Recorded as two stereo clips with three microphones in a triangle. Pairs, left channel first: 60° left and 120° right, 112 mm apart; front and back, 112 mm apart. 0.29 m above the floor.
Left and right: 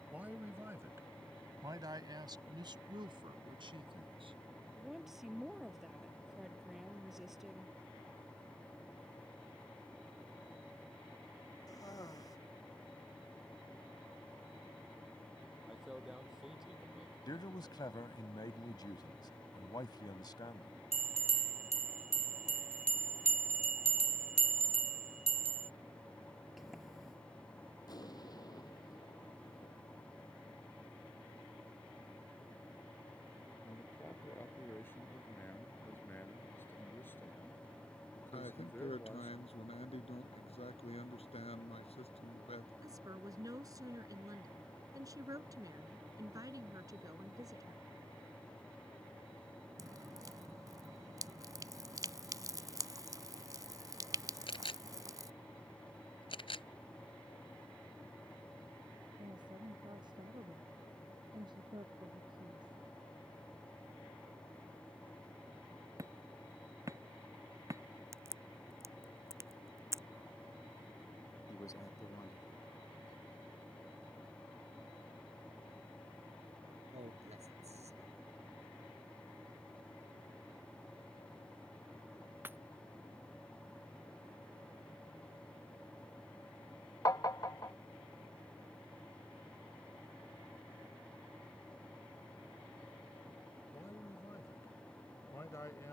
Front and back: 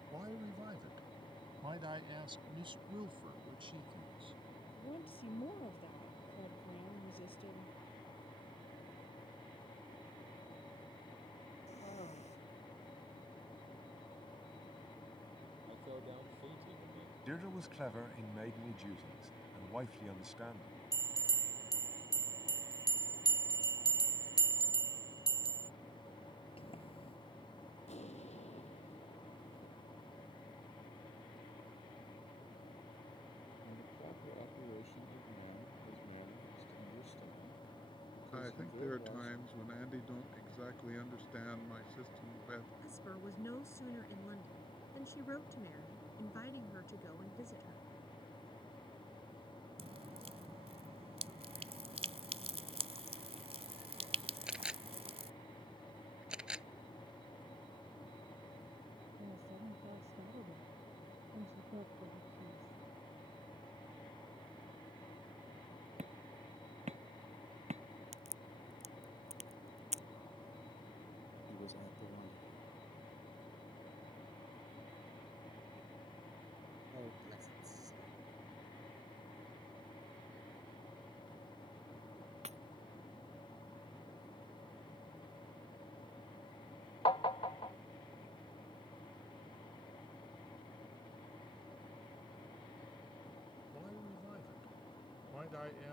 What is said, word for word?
Why revive it? Might I ask Miss Wilfer what she thinks? I want to see more of that, Fred Graham resisted. Ah. I fell down fainting a bit. Deirdre was clever in maidenly duties and wifely understanding. I think there are times when Andy don't exactly understand my system of ethics. Esper was no sooner in London than she wrote to Mary, inviting her to go and visit her. And a sudden thought startled her, and she groped for her keys. Was at the one. Oh, blessed sleep. Why revive it? Might I ask?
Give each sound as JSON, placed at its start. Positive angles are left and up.
{"t": 0.1, "sound": "a man speaking", "azimuth_deg": 175}
{"t": 4.8, "sound": "a woman speaking", "azimuth_deg": -35}
{"t": 11.7, "sound": "a cough", "azimuth_deg": 5}
{"t": 15.7, "sound": "a man speaking", "azimuth_deg": 155}
{"t": 17.3, "sound": "a man speaking", "azimuth_deg": 95}
{"t": 20.9, "sound": "a bell", "azimuth_deg": 55}
{"t": 26.6, "sound": "a sliding door", "azimuth_deg": -30}
{"t": 27.9, "sound": "an explosion", "azimuth_deg": 5}
{"t": 33.6, "sound": "a man speaking", "azimuth_deg": -10}
{"t": 38.3, "sound": "a man speaking", "azimuth_deg": 80}
{"t": 42.8, "sound": "a woman speaking", "azimuth_deg": -65}
{"t": 49.8, "sound": "dripping", "azimuth_deg": -175}
{"t": 54.5, "sound": "a camera shutter", "azimuth_deg": 100}
{"t": 59.2, "sound": "a woman speaking", "azimuth_deg": -165}
{"t": 66.0, "sound": "hammering", "azimuth_deg": 180}
{"t": 68.1, "sound": "a crack", "azimuth_deg": 175}
{"t": 71.5, "sound": "a man speaking", "azimuth_deg": 0}
{"t": 76.9, "sound": "a man speaking", "azimuth_deg": -125}
{"t": 82.4, "sound": "breaking glass", "azimuth_deg": 170}
{"t": 87.0, "sound": "tapping", "azimuth_deg": 10}
{"t": 93.7, "sound": "a man speaking", "azimuth_deg": 85}